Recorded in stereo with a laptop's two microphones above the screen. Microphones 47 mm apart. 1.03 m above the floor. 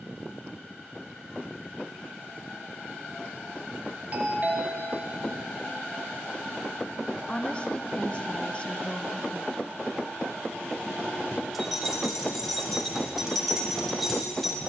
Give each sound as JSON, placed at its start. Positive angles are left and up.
{"t": 4.1, "sound": "a doorbell", "side_deg": -35, "distance_m": 1.7}
{"t": 7.3, "sound": "a woman speaking", "side_deg": 25, "distance_m": 0.7}
{"t": 11.5, "sound": "keys jangling", "side_deg": -5, "distance_m": 1.3}